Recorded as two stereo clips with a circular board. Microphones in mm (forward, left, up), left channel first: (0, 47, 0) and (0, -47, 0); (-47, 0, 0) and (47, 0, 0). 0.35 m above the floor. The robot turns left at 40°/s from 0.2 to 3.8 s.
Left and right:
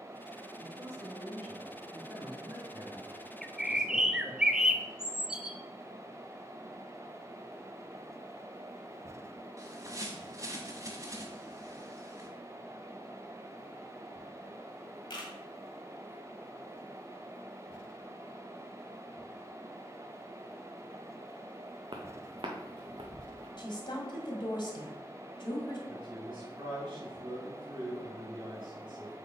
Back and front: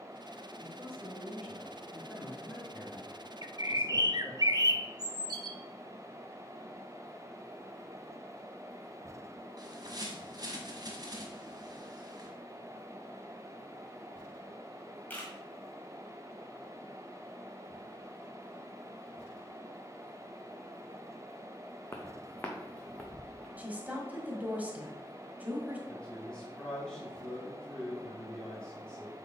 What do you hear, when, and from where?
0.6 s a man speaking: 40° right, 2.5 m; by 4.4 s 165° right, 2.5 m
3.4 s a bird: 5° left, 0.6 m; by 5.6 s 10° right, 0.6 m
9.6 s a bird: 40° right, 1.5 m
15.1 s a camera shutter: 110° left, 1.6 m
21.9 s footsteps: 115° right, 1.2 m; by 23.5 s 100° right, 1.8 m
23.6 s a woman speaking: 70° left, 1.6 m
25.9 s a man speaking: 100° right, 2.5 m